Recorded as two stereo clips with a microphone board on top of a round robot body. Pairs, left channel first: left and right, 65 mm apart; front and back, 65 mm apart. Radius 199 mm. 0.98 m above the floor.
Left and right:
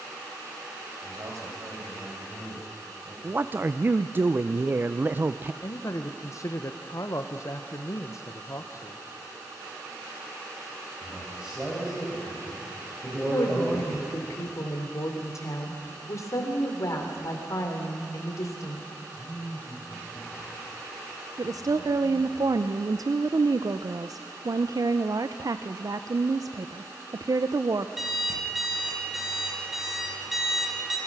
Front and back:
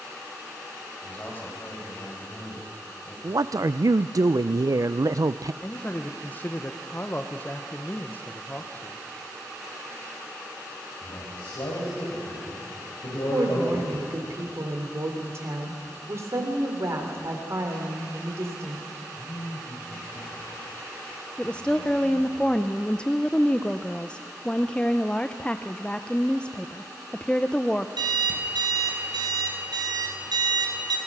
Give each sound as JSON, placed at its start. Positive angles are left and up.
{"t": 1.0, "sound": "a man speaking", "azimuth_deg": -60, "distance_m": 5.0}
{"t": 3.2, "sound": "a man speaking", "azimuth_deg": -145, "distance_m": 0.6}
{"t": 5.6, "sound": "a man speaking", "azimuth_deg": 60, "distance_m": 1.4}
{"t": 11.0, "sound": "a man speaking", "azimuth_deg": -20, "distance_m": 6.5}
{"t": 13.3, "sound": "a woman speaking", "azimuth_deg": 130, "distance_m": 3.0}
{"t": 19.1, "sound": "a man speaking", "azimuth_deg": 0, "distance_m": 10.0}
{"t": 21.4, "sound": "a woman speaking", "azimuth_deg": -75, "distance_m": 0.9}
{"t": 28.0, "sound": "an alarm clock", "azimuth_deg": 180, "distance_m": 4.0}